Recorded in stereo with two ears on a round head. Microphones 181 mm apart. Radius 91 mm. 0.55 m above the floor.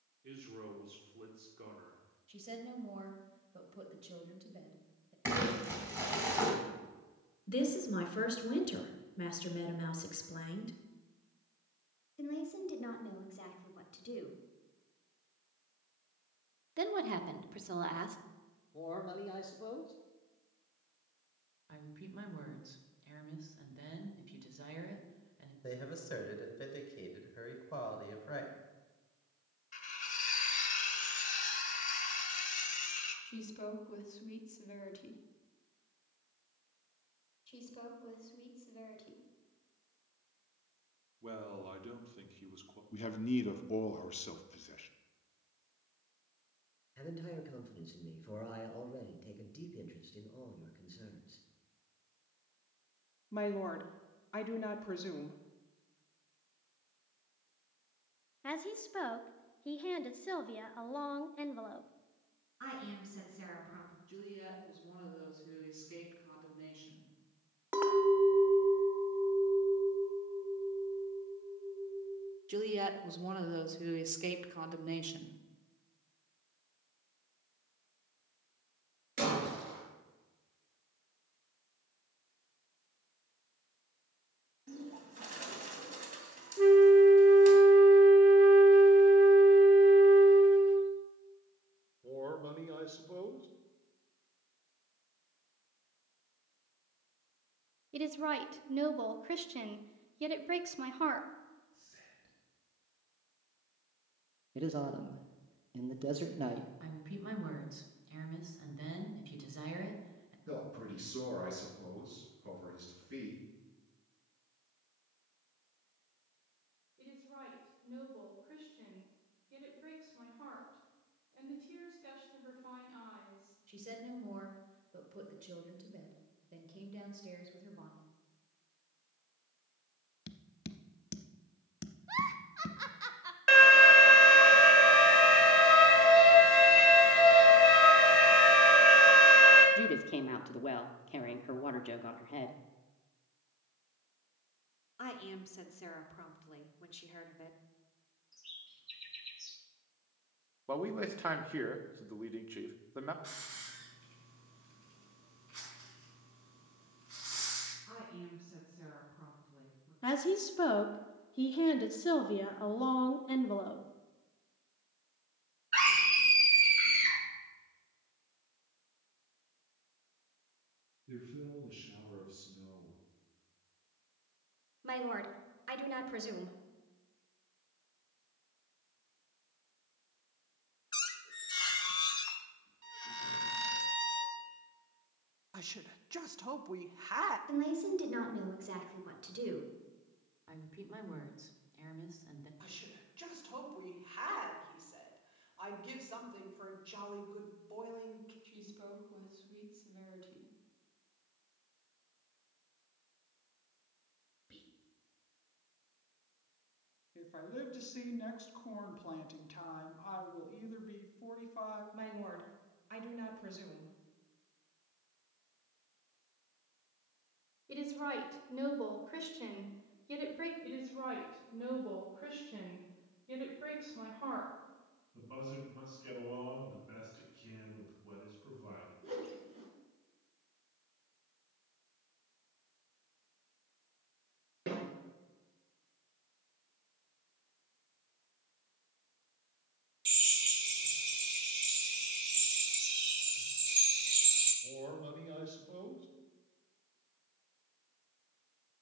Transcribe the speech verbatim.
Israel was Flit's gunner. She said no more, but put the children to bed. "This is my first winter," Master Meadow Mouse explained. Finlayson did not know exactly what to do. "Then what happened?" Priscilla asked. "More money, I suppose?" "I repeat my words, Aramis, and then, if you desire it, and they have asserted and vindicated her equality of right." She spoke with sweet severity. She spoke with sweet severity. Well, I don't think he was quite. We have need of all our self-possession. Have entire confidence in me, for I already take a deep interest in all your concerns. My lord, I do not presume. As he spoke, he handed Sylvia a long envelope. "I am," said Sarah promptly. Juliet was one of those who escaped condemnation. Juliet was one of those who escaped condemnation. More money, I suppose? It is right, noble, Christian, yet it breaks my heart. Send. It is autumn. In the desert night. I repeat my words, Aramis, and then, if you desire it. Felt pretty sore, I suppose, over his defeat. It is right, noble, Christian, yet it breaks my heart. And the tears gushed to her fine eyes. She said no more, but put the children to bed, then came downstairs with her bonnet. Judith came out to the well, carrying her water jug on her head. "I am," said Sarah promptly, when she heard of it. "While we waste time here," said the leading chief, "the mount—" "I am," said Sarah promptly. As he spoke, he handed Sylvia a long envelope. There fell a shower of snow. My lord, I do not presume. I should just hope we had. Finlayson did not know exactly what to do. I repeat my words, Aramis, and then. I should just hope we had, he said. I'd give something for a jolly good boiling. She spoke with sweet severity. If I live to see next corn planting time, I will either be forty-five. My lord, I do not presume. It is right, noble, Christian, yet it breaks. It is right, noble, Christian, yet it breaks my heart. The buzzard must get along the best it can with what is provided. More money, I suppose?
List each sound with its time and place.
0.2 s a man speaking: 50° right (ahead or behind), 1.5 m
2.3 s a woman speaking: 30° right (ahead or behind), 2.5 m
5.2 s crumpling: 10° right (ahead or behind), 3 m
7.5 s a woman speaking: 40° left (ahead or behind), 1.8 m
12.2 s a woman speaking: 35° left (ahead or behind), 1.1 m
16.8 s a woman speaking: 45° right (ahead or behind), 1.1 m
18.7 s a man speaking: 20° left (ahead or behind), 1.1 m
21.7 s a woman speaking: 55° right (ahead or behind), 2 m
25.6 s a man speaking: 20° left (ahead or behind), 2.5 m
29.7 s cutlery clinking: 35° left (ahead or behind), 1.5 m
33.2 s a woman speaking: 35° left (ahead or behind), 1.2 m
37.5 s a woman speaking: 25° left (ahead or behind), 2.5 m
41.2 s a man speaking: 30° right (ahead or behind), 1.3 m
42.9 s a man speaking: 35° left (ahead or behind), 0.7 m
47.0 s a man speaking: 10° left (ahead or behind), 2 m
53.3 s a woman speaking: 15° left (ahead or behind), 0.8 m
58.4 s a woman speaking: 5° left (ahead or behind), 0.7 m
62.6 s a woman speaking: 65° right (ahead or behind), 6.5 m
64.1 s a woman speaking: 55° right (ahead or behind), 6.5 m
67.7 s a clink: 10° right (ahead or behind), 1.1 m
72.5 s a woman speaking: 40° right (ahead or behind), 1.1 m
79.2 s breaking glass: 45° right (ahead or behind), 5.5 m
84.7 s a bird: 40° right (ahead or behind), 2.5 m
86.6 s a flute: 10° right (ahead or behind), 0.7 m
92.0 s a man speaking: 15° right (ahead or behind), 1.5 m
97.9 s a woman speaking: 35° right (ahead or behind), 0.7 m
101.7 s whispering: 60° right (ahead or behind), 1.9 m
104.5 s a man speaking: 25° right (ahead or behind), 0.7 m
106.8 s a woman speaking: 70° right (ahead or behind), 2.5 m
110.5 s a man speaking: 60° right (ahead or behind), 6.5 m
117.0 s a woman speaking: 50° right (ahead or behind), 2.5 m
123.7 s a woman speaking: 40° right (ahead or behind), 2 m
130.3 s tapping: 50° left (ahead or behind), 0.6 m
132.1 s a giggle: 15° right (ahead or behind), 0.7 m
133.5 s an alarm: 5° left (ahead or behind), 2.5 m
139.8 s a woman speaking: 35° left (ahead or behind), 0.7 m
145.0 s a woman speaking: 30° left (ahead or behind), 1.1 m
148.3 s a bird: centre (ahead or behind), 1.9 m
150.7 s a man speaking: 10° right (ahead or behind), 1.0 m
153.2 s a hiss: 80° right, 4.5 m
157.9 s a woman speaking: 10° right (ahead or behind), 6.5 m
160.0 s a woman speaking: 20° left (ahead or behind), 0.8 m
165.7 s a scream: 40° right (ahead or behind), 7 m
171.1 s a man speaking: 80° right, 6 m
174.8 s a woman speaking: 55° right (ahead or behind), 1.5 m
180.9 s a squeak: 20° left (ahead or behind), 0.7 m
182.8 s a violin: 65° right (ahead or behind), 3.5 m
185.5 s a woman speaking: 20° right (ahead or behind), 0.6 m
187.5 s a woman speaking: 55° right (ahead or behind), 2 m
190.5 s a woman speaking: 15° right (ahead or behind), 1.6 m
192.6 s a woman speaking: 25° right (ahead or behind), 2.5 m
198.4 s a woman speaking: 25° right (ahead or behind), 3 m
204.5 s whispering: centre (ahead or behind), 3 m
207.2 s a woman speaking: 35° left (ahead or behind), 1.4 m
211.9 s a woman speaking: 40° right (ahead or behind), 2.5 m
217.7 s a woman speaking: 15° right (ahead or behind), 2 m
220.6 s a woman speaking: 30° right (ahead or behind), 2 m
225.1 s a man speaking: 25° right (ahead or behind), 4 m
229.0 s a whoosh: 35° right (ahead or behind), 2 m
234.7 s a snare drum: 50° right (ahead or behind), 6.5 m
240.1 s a drill: 55° right (ahead or behind), 3.5 m
244.6 s a man speaking: 40° right (ahead or behind), 3 m